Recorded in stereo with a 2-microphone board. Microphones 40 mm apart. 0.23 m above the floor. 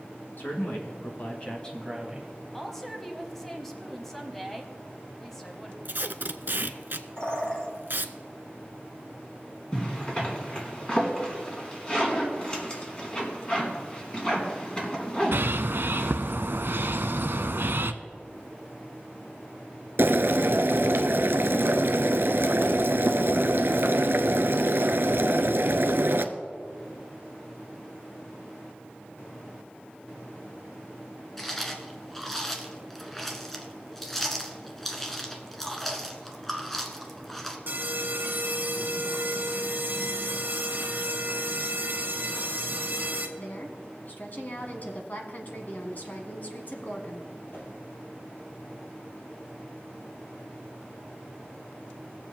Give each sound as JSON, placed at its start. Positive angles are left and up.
{"t": 0.4, "sound": "a man speaking", "side_deg": 60, "distance_m": 2.5}
{"t": 2.5, "sound": "a woman speaking", "side_deg": 5, "distance_m": 1.2}
{"t": 5.8, "sound": "tape being pulled", "side_deg": -55, "distance_m": 0.5}
{"t": 7.2, "sound": "a bird", "side_deg": 30, "distance_m": 3.5}
{"t": 9.7, "sound": "a zipper", "side_deg": 25, "distance_m": 2.5}
{"t": 15.3, "sound": "a bird", "side_deg": -70, "distance_m": 0.5}
{"t": 20.0, "sound": "boiling", "side_deg": -65, "distance_m": 0.6}
{"t": 31.4, "sound": "chewing", "side_deg": 5, "distance_m": 1.2}
{"t": 37.7, "sound": "an alarm", "side_deg": -60, "distance_m": 1.2}
{"t": 43.4, "sound": "a woman speaking", "side_deg": 45, "distance_m": 1.5}
{"t": 47.5, "sound": "a whoosh", "side_deg": 65, "distance_m": 3.0}